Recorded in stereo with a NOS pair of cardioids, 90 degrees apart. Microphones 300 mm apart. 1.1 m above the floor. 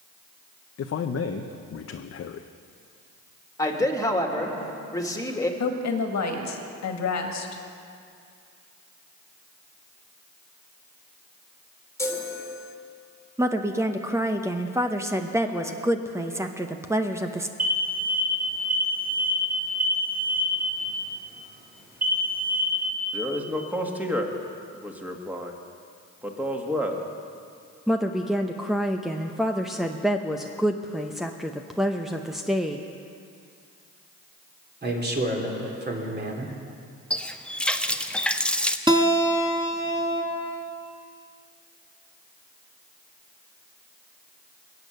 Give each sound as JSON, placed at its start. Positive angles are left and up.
{"t": 0.8, "sound": "a man speaking", "azimuth_deg": 50, "distance_m": 0.8}
{"t": 3.6, "sound": "a man speaking", "azimuth_deg": 10, "distance_m": 2.0}
{"t": 5.6, "sound": "a woman speaking", "azimuth_deg": 65, "distance_m": 1.8}
{"t": 12.0, "sound": "a chime", "azimuth_deg": 10, "distance_m": 1.9}
{"t": 13.4, "sound": "a woman speaking", "azimuth_deg": -10, "distance_m": 0.8}
{"t": 17.6, "sound": "an alarm", "azimuth_deg": -30, "distance_m": 5.5}
{"t": 23.1, "sound": "a man speaking", "azimuth_deg": -5, "distance_m": 2.0}
{"t": 27.9, "sound": "a woman speaking", "azimuth_deg": 0, "distance_m": 0.7}
{"t": 34.8, "sound": "a man speaking", "azimuth_deg": -35, "distance_m": 3.0}
{"t": 37.1, "sound": "a running tap", "azimuth_deg": 5, "distance_m": 0.8}
{"t": 38.9, "sound": "a guitar", "azimuth_deg": -15, "distance_m": 3.5}